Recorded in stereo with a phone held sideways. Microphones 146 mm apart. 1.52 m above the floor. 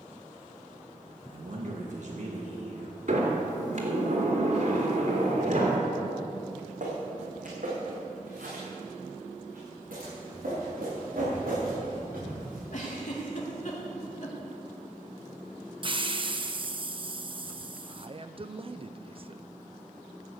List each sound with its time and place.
1.3 s a man speaking: 55° right (ahead or behind), 1.6 m
3.1 s a sliding door: 60° right (ahead or behind), 3 m
6.4 s footsteps: 60° right (ahead or behind), 4.5 m; by 12.6 s 70° right (ahead or behind), 10 m
12.7 s a giggle: 60° left (ahead or behind), 2.5 m
15.8 s a hiss: 35° right (ahead or behind), 0.7 m
17.9 s a man speaking: 40° right (ahead or behind), 0.6 m